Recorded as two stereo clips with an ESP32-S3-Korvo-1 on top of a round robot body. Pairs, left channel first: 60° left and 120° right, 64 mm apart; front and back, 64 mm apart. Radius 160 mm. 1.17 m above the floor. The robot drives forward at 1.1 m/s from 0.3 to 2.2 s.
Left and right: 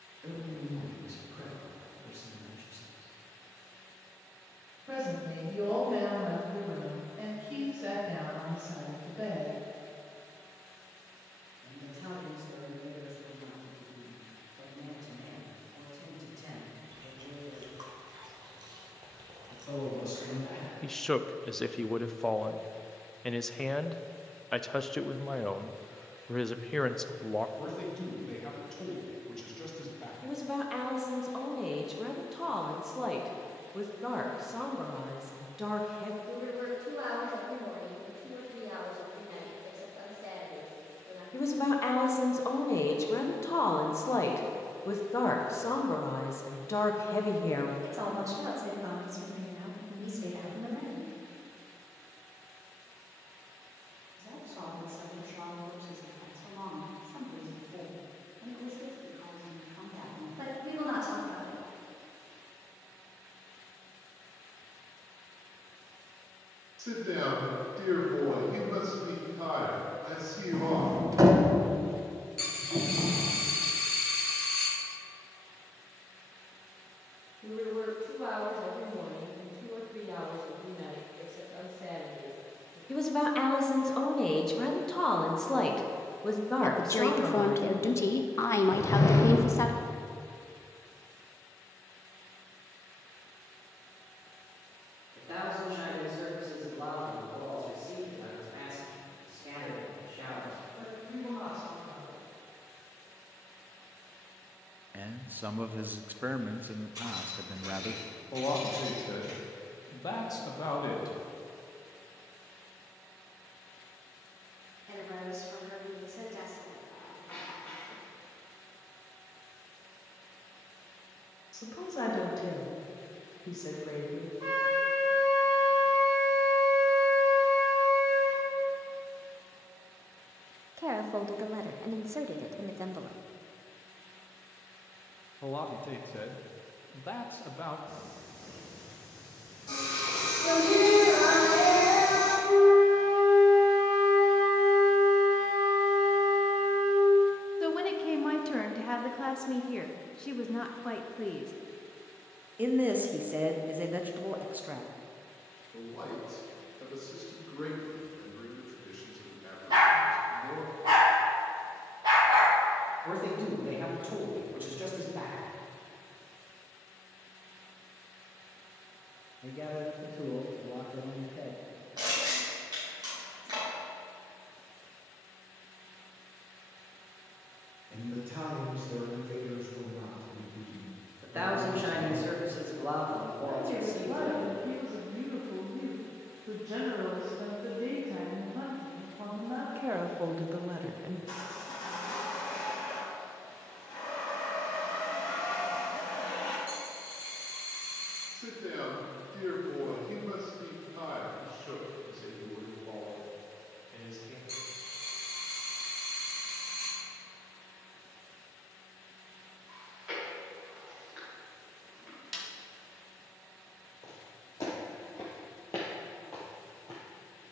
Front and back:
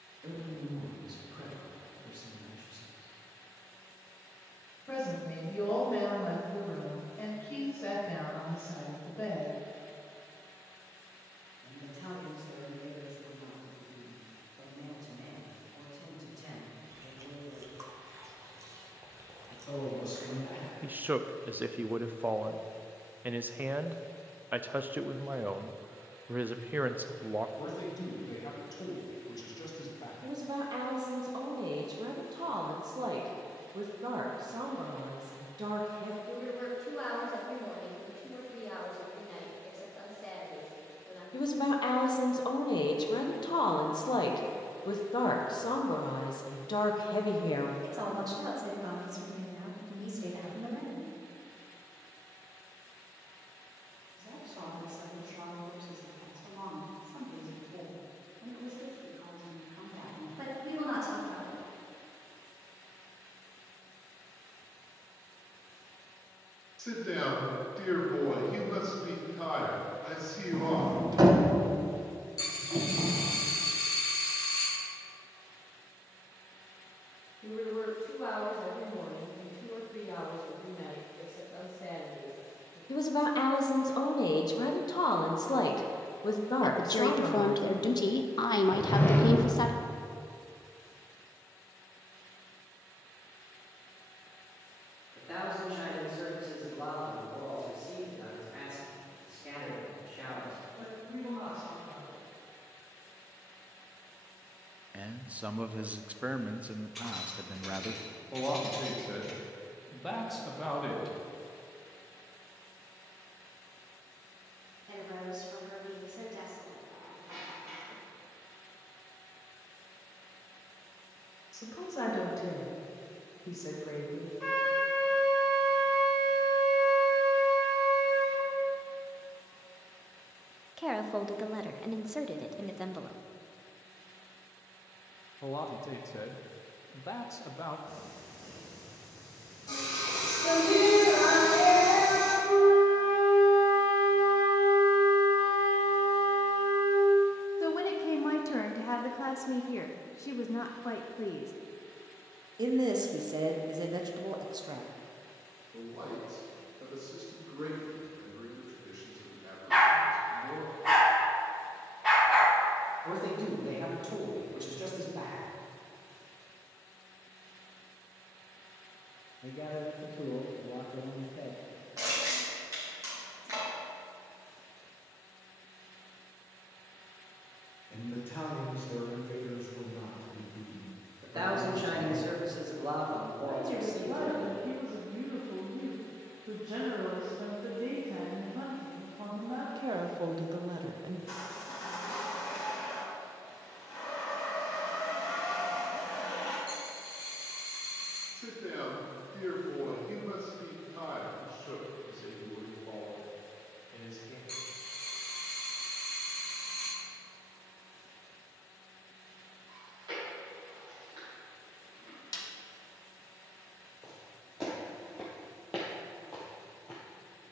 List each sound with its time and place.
0.2 s a man speaking: 165° right, 1.8 m; by 3.1 s 170° right, 4 m
4.9 s a woman speaking: 60° right, 2.5 m
11.6 s a man speaking: 150° right, 2.5 m
16.9 s chewing: 130° right, 0.8 m
19.5 s a man speaking: 15° left, 2 m
20.8 s a man speaking: 140° left, 0.5 m
27.6 s a man speaking: 25° right, 1.4 m
30.2 s a woman speaking: 155° left, 0.6 m
36.3 s a woman speaking: 85° right, 3 m
41.3 s a woman speaking: 10° left, 0.7 m
47.8 s a woman speaking: 155° right, 1.9 m
54.2 s a woman speaking: 175° right, 2.5 m
60.4 s a woman speaking: 145° right, 3 m
66.8 s a man speaking: 85° right, 2 m
70.5 s a sliding door: 155° right, 0.9 m
72.4 s a dropped coin: 25° right, 0.7 m
77.4 s a woman speaking: 55° right, 2.5 m
82.9 s a woman speaking: 25° right, 0.6 m
86.6 s a woman speaking: 15° left, 0.5 m
88.7 s a whoosh: 50° left, 0.8 m
95.2 s a man speaking: 105° right, 2.5 m
100.8 s a woman speaking: 150° left, 3 m
104.9 s a man speaking: 135° right, 0.6 m
107.0 s keys jangling: 90° right, 1.8 m
108.3 s a man speaking: 90° left, 1.0 m
114.9 s a woman speaking: 170° right, 2 m
116.9 s a squeak: 125° left, 0.6 m
121.5 s a woman speaking: 35° left, 1.7 m
124.4 s a flute: 85° right, 1.4 m
130.8 s a woman speaking: 100° right, 0.7 m
135.4 s a man speaking: 10° left, 0.7 m
137.9 s singing: 35° left, 1.8 m
142.4 s a flute: 145° left, 1.8 m
147.6 s a woman speaking: 15° right, 0.7 m
152.6 s a woman speaking: 175° left, 0.7 m
155.7 s a man speaking: 145° left, 1.7 m
159.7 s a dog barking: 95° right, 0.9 m
163.0 s a man speaking: 175° left, 2 m
169.4 s a man speaking: 10° right, 0.8 m
172.0 s crushing: 140° right, 3 m
177.9 s a man speaking: 60° right, 2.5 m
181.2 s a man speaking: straight behind, 1.6 m
183.4 s a woman speaking: 160° right, 1.2 m
189.8 s a woman speaking: straight behind, 0.7 m
191.3 s sawing: 40° left, 1.3 m
196.7 s a dropped coin: 175° left, 2 m
198.3 s a man speaking: 125° right, 2.5 m
201.4 s a man speaking: 35° right, 1.5 m
204.5 s a dropped coin: 75° right, 0.7 m
209.7 s chewing: 165° left, 1.8 m
212.3 s a snare drum: 30° right, 0.8 m
214.0 s footsteps: 100° left, 1.7 m; by 217.0 s 70° right, 1.2 m